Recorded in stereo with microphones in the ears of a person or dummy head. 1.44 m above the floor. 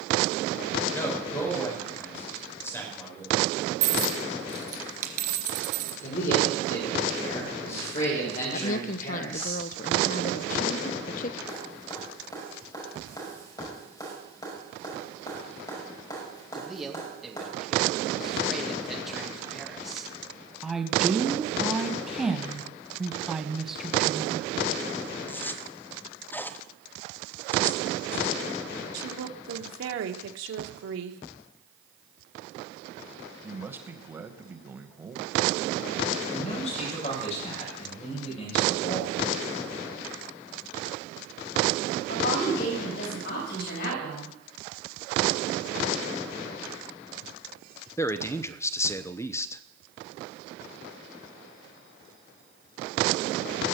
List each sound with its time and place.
0.9 s a man speaking: 15° left (ahead or behind), 5 m
3.8 s a dropped coin: 45° right (ahead or behind), 3 m
6.0 s a man speaking: 50° left (ahead or behind), 5 m
8.5 s a woman speaking: 50° left (ahead or behind), 0.6 m
11.5 s dripping: 25° left (ahead or behind), 6 m
16.5 s a man speaking: 5° right (ahead or behind), 2 m
20.6 s a woman speaking: 5° right (ahead or behind), 1.1 m
25.3 s a zipper: 15° left (ahead or behind), 0.8 m
28.9 s a woman speaking: 65° right (ahead or behind), 1.5 m
33.4 s a man speaking: 10° right (ahead or behind), 1.0 m
36.3 s a man speaking: 40° left (ahead or behind), 7 m
42.1 s a woman speaking: 65° left (ahead or behind), 7.5 m
48.0 s a man speaking: 15° left (ahead or behind), 0.8 m